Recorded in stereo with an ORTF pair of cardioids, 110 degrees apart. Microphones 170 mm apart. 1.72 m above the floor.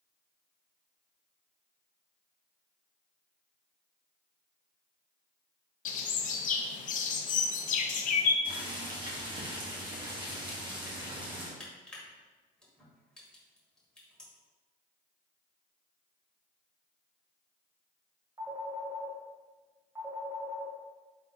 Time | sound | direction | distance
5.8 | a bird | 50° left | 0.6 m
8.4 | boiling | 25° right | 1.4 m
11.6 | crushing | 5° left | 1.6 m
18.4 | a phone ringing | 20° right | 1.8 m